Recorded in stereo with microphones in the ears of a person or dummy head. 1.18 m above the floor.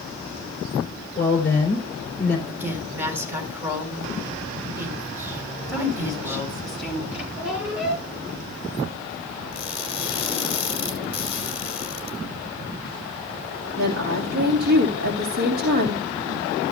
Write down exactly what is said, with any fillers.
Well then, then again, mascot crawl. Don't these well sustainable. Then I've trained you at the same time.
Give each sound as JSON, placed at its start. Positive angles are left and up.
{"t": 1.1, "sound": "a woman speaking", "side_deg": 15, "distance_m": 2.5}
{"t": 2.5, "sound": "a woman speaking", "side_deg": -10, "distance_m": 4.0}
{"t": 5.7, "sound": "a woman speaking", "side_deg": 5, "distance_m": 6.0}
{"t": 7.1, "sound": "a squeak", "side_deg": -5, "distance_m": 9.0}
{"t": 9.5, "sound": "crushing", "side_deg": 35, "distance_m": 4.5}
{"t": 13.8, "sound": "a woman speaking", "side_deg": -70, "distance_m": 2.5}